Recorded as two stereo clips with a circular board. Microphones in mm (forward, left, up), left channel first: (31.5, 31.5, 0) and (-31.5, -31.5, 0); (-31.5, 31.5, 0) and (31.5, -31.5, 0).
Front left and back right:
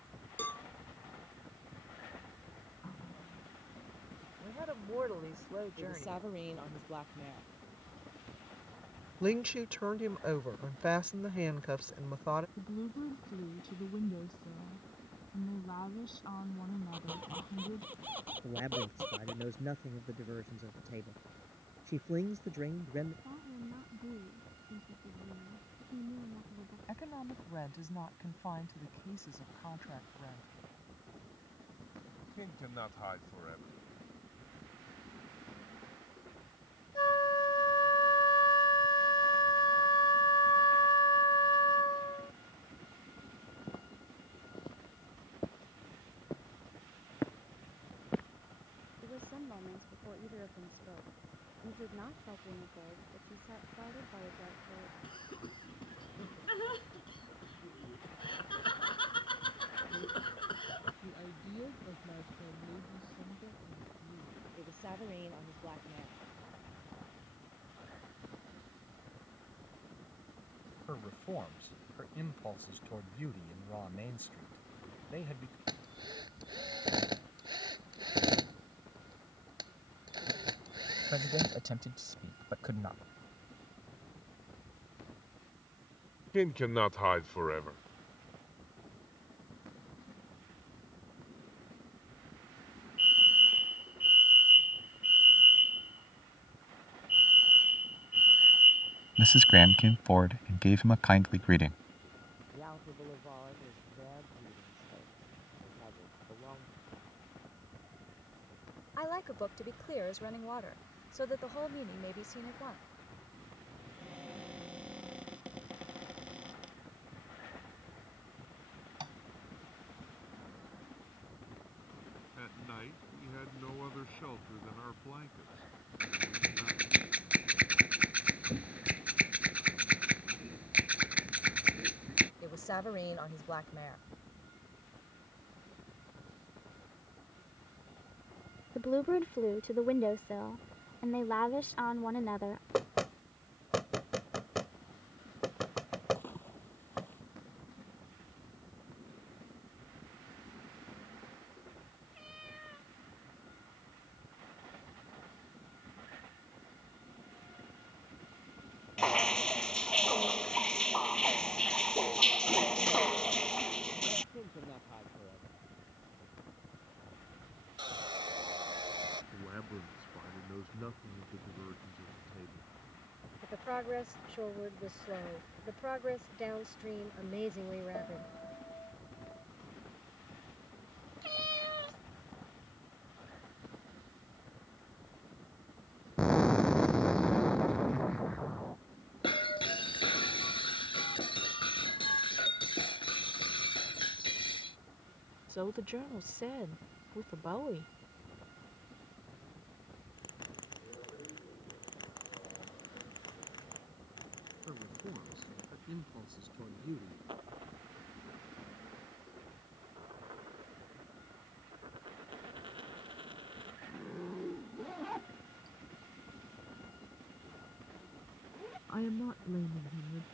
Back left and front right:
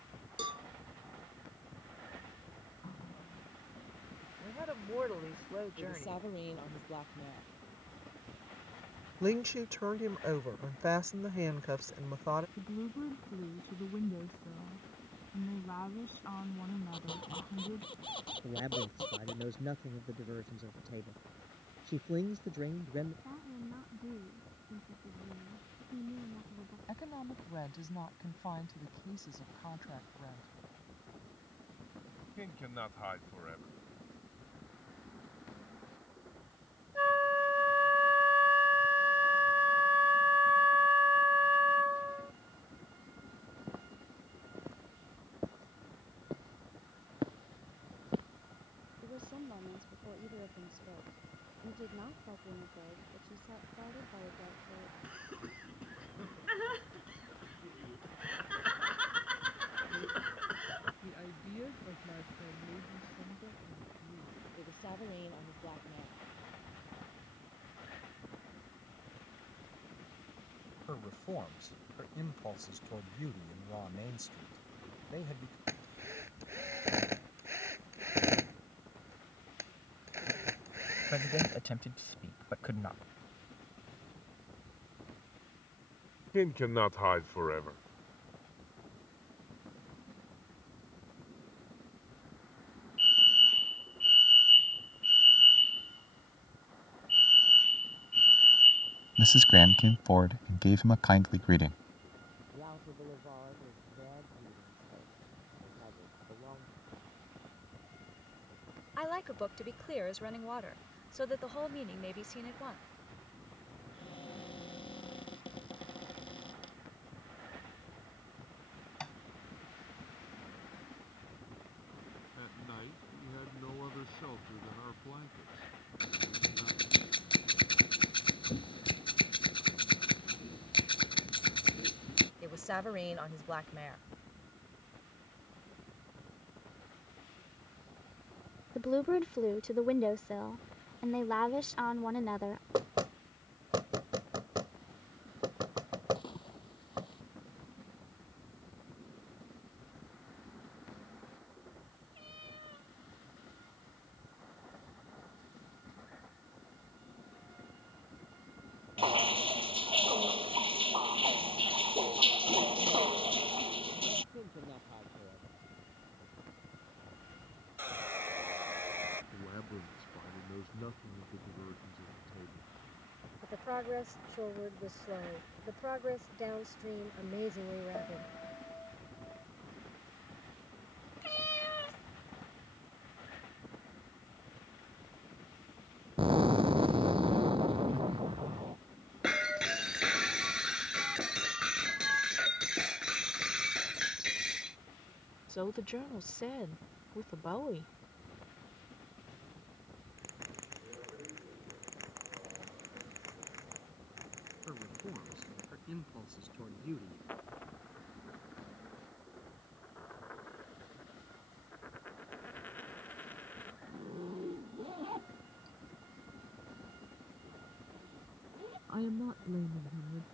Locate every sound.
0.4 s a cowbell: 25° right
2.8 s a running tap: 100° left
4.4 s a woman speaking: 105° right
5.8 s a woman speaking: 145° left
9.2 s a woman speaking: 70° right
12.6 s a woman speaking: 70° left
16.9 s a squeak: 155° left
18.4 s a man speaking: 85° right
23.2 s a woman speaking: 105° right
26.9 s a woman speaking: 95° left
32.4 s a man speaking: 70° left
37.0 s a flute: 25° left
43.7 s footsteps: 25° left; by 48.3 s 35° right
49.0 s a woman speaking: 65° right
55.0 s laughter: 30° left
61.0 s a woman speaking: 60° left
64.6 s a woman speaking: 155° left
70.9 s a man speaking: 105° left
75.7 s a drill: 105° right
81.1 s a man speaking: 160° right
86.3 s a man speaking: 115° left
93.0 s a fire alarm: 160° right
99.2 s a man speaking: 115° left
102.5 s a woman speaking: 50° right
109.0 s a woman speaking: 55° left
113.9 s a cupboard door: 145° left
119.0 s tapping: 145° right
122.3 s a man speaking: 115° left
126.0 s scissors: 150° left
132.4 s a woman speaking: 40° left
138.8 s a woman speaking: 70° left
142.7 s knocking: 45° right
146.2 s a splash: 110° left
152.1 s a cat meowing: 50° right
159.0 s dripping: 35° right
164.3 s a man speaking: 30° right
167.8 s sawing: 110° right
169.3 s a man speaking: 150° left
173.4 s a woman speaking: 60° right
177.9 s a piano: 75° left
181.2 s a cat meowing: 165° right
186.2 s an explosion: 35° right
189.2 s breaking glass: 35° left
195.5 s a woman speaking: 170° right
200.2 s a bell: 10° left
204.7 s a man speaking: 125° right
207.3 s a dropped coin: 155° right
213.8 s a zipper: 45° right
218.9 s a woman speaking: 15° right